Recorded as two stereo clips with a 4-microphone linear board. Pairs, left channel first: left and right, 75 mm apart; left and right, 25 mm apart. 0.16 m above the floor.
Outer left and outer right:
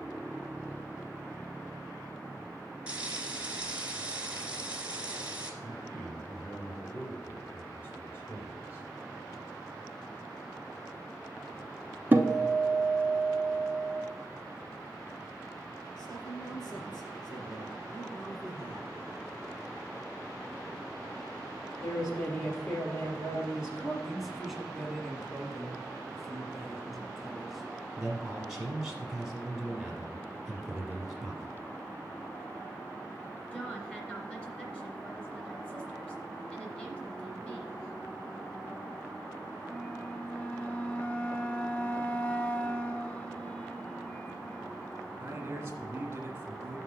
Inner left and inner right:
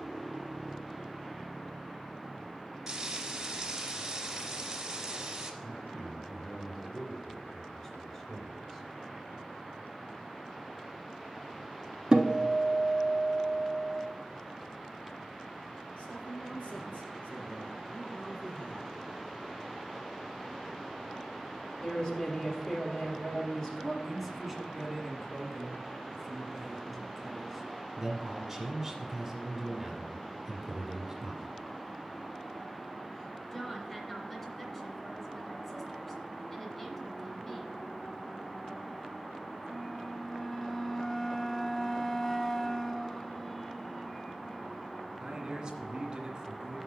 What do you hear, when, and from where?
2.9 s frying: 15° right (ahead or behind), 1.9 m
5.6 s a man speaking: 30° left (ahead or behind), 2.5 m
12.1 s a guitar: 25° right (ahead or behind), 0.9 m
16.0 s a man speaking: 70° left (ahead or behind), 3 m
21.8 s a woman speaking: 40° left (ahead or behind), 3 m
24.0 s a man speaking: centre (ahead or behind), 1.5 m
28.0 s a man speaking: 5° right (ahead or behind), 1.1 m
33.5 s a woman speaking: 15° left (ahead or behind), 2.5 m
39.7 s a flute: 20° left (ahead or behind), 0.7 m
45.2 s a man speaking: 30° right (ahead or behind), 1.8 m